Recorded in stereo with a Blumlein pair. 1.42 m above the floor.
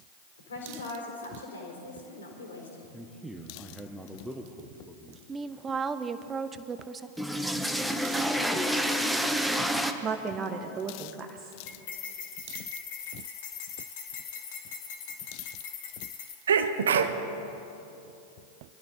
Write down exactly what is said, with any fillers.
Precious hours of such a day as this could not be wasted. And here I had not a little hope for you. Meanwhile, the approach of the procession. Martha nodded at the looking glass.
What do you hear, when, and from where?
0.4 s a woman speaking: 70° left, 4 m
2.9 s a man speaking: 5° right, 1.0 m
5.3 s a woman speaking: 20° right, 0.7 m
7.2 s a toilet flushing: straight ahead, 1.0 m
10.0 s a woman speaking: 25° right, 1.1 m
11.7 s cutlery clinking: 50° left, 2.5 m
16.5 s a sneeze: 65° right, 1.1 m